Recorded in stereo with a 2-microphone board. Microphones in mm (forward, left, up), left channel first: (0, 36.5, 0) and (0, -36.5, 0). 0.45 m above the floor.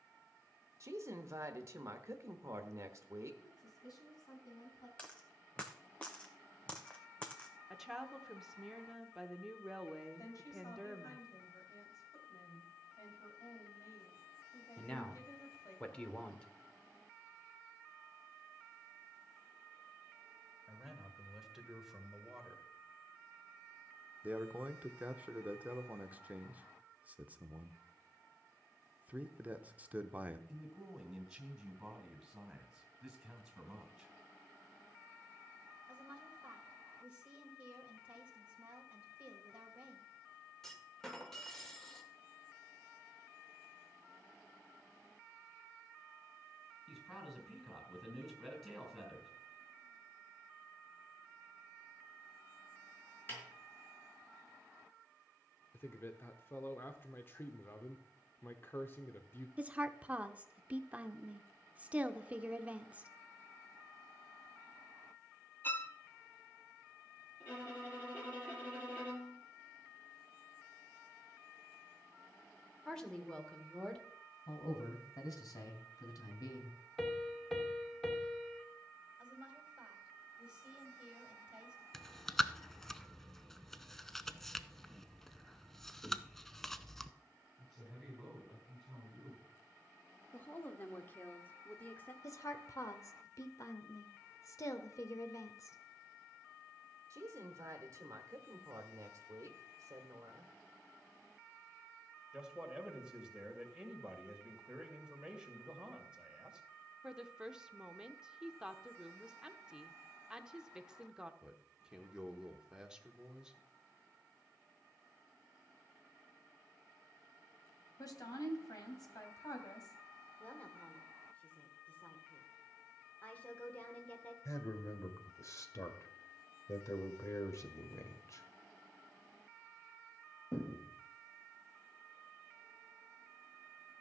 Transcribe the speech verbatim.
She's invited to my cooking party next week. Suspicion of something unpleasant. I traveled from Smyrna by the new railway Then to she saw Panderma. behind her her aunt's footman and her own maid, who had And been now, given a plate what do you want? I ran up and lifted her from the water. They are going to capture the telephone exchange, said someone. Three cadets stood by it. In the growing and changing body of science, this counts for much. As a matter of fact, we see and hear and taste and smell and feel with our brain. He's proud as a peacock with a new spread of tail feathers. I think of it, that fellow, after my treatment of him, my cursing and abuse. His heart paused, it beat violently. Still the figure advanced. Heartily welcome, Lord. All over, that is to say, for the time being. As a matter of fact, we see and hear and taste. It's a heavy load, I can tell you. The whole of them were killed, with the exception. His heart paused, it beat violently. Still the figure advanced. She's invited to my cooking party next week, said Nora. Just what evidence is there that anybody has been clearing information to the Hans, I asked. For the first moment, he thought the room was empty, and his vixen got... But can't we go a little faster, boys? Pushed on in France by progress. Well now, Polly, she said, decidedly. I shall go down and get that... I had remembered at the start that there were bears in the range.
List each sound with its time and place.
0.8 s a woman speaking: 45° right (ahead or behind), 1.0 m
3.4 s a woman speaking: 70° left (ahead or behind), 4 m
5.0 s a dropped coin: 15° left (ahead or behind), 1.3 m
7.7 s a woman speaking: 5° right (ahead or behind), 1.0 m
10.2 s a woman speaking: 55° left (ahead or behind), 2.5 m
14.8 s a man speaking: 15° left (ahead or behind), 1.3 m
20.7 s a man speaking: 5° right (ahead or behind), 1.7 m
24.2 s a man speaking: 25° right (ahead or behind), 0.7 m
30.5 s a man speaking: 10° right (ahead or behind), 3 m
35.9 s a woman speaking: 20° right (ahead or behind), 1.7 m
40.6 s a clunk: 5° left (ahead or behind), 1.8 m
46.9 s a man speaking: 5° left (ahead or behind), 5.5 m
53.3 s a snare drum: 30° left (ahead or behind), 5 m
55.7 s a man speaking: 30° left (ahead or behind), 0.8 m
59.6 s a woman speaking: 20° right (ahead or behind), 0.7 m
65.6 s a violin: 30° left (ahead or behind), 0.6 m
67.4 s a violin: 25° left (ahead or behind), 8.5 m
72.8 s a woman speaking: 10° left (ahead or behind), 1.6 m
74.5 s a man speaking: 60° left (ahead or behind), 2.5 m
77.0 s a piano: 5° left (ahead or behind), 1.3 m
79.2 s a woman speaking: 15° right (ahead or behind), 2.5 m
81.9 s chewing: 5° left (ahead or behind), 0.6 m
87.6 s a man speaking: 5° left (ahead or behind), 3.5 m
90.3 s a woman speaking: 30° left (ahead or behind), 1.0 m
92.2 s a woman speaking: 50° left (ahead or behind), 1.1 m
97.1 s a woman speaking: 45° right (ahead or behind), 1.3 m
102.3 s a man speaking: 15° right (ahead or behind), 2 m
107.0 s a woman speaking: 10° right (ahead or behind), 0.8 m
111.4 s a man speaking: 10° right (ahead or behind), 1.2 m
118.0 s a woman speaking: 65° left (ahead or behind), 2.5 m
120.4 s a woman speaking: 25° left (ahead or behind), 1.6 m
124.5 s a man speaking: 50° left (ahead or behind), 1.4 m
130.5 s a thud: 10° left (ahead or behind), 6.5 m